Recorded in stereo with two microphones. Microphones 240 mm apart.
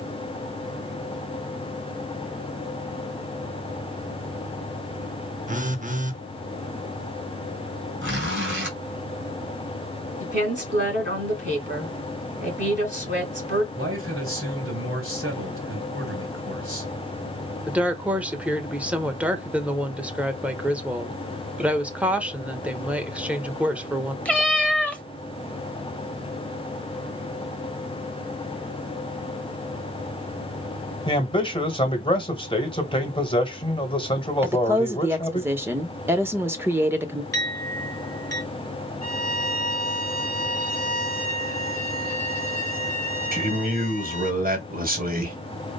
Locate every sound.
5.5 s a phone buzzing: 30° right (ahead or behind), 0.8 m
8.0 s a zipper: 55° right (ahead or behind), 3 m
10.2 s a woman speaking: 50° right (ahead or behind), 3.5 m
13.8 s a man speaking: 55° right (ahead or behind), 4 m
17.7 s a woman speaking: 5° right (ahead or behind), 0.9 m
24.2 s a cat meowing: 5° left (ahead or behind), 1.0 m
31.1 s a man speaking: 20° left (ahead or behind), 1.4 m
34.4 s a woman speaking: 10° right (ahead or behind), 0.8 m
37.3 s a clink: 45° right (ahead or behind), 2.5 m
39.0 s a violin: 65° right (ahead or behind), 4 m
43.3 s a man speaking: 35° right (ahead or behind), 1.5 m